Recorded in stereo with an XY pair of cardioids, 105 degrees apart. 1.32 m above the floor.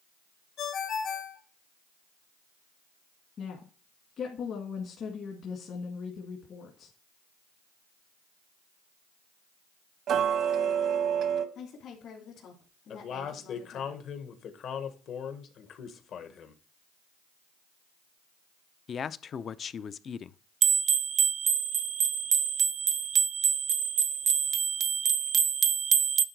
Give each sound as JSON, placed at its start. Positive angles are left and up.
{"t": 0.6, "sound": "a ringtone", "azimuth_deg": 65, "distance_m": 3.5}
{"t": 3.4, "sound": "a woman speaking", "azimuth_deg": 60, "distance_m": 1.9}
{"t": 10.1, "sound": "ticking", "azimuth_deg": -70, "distance_m": 1.1}
{"t": 11.6, "sound": "a woman speaking", "azimuth_deg": 70, "distance_m": 3.0}
{"t": 12.9, "sound": "a man speaking", "azimuth_deg": 65, "distance_m": 1.5}
{"t": 18.9, "sound": "a man speaking", "azimuth_deg": 45, "distance_m": 0.5}
{"t": 20.6, "sound": "a bell", "azimuth_deg": -60, "distance_m": 0.6}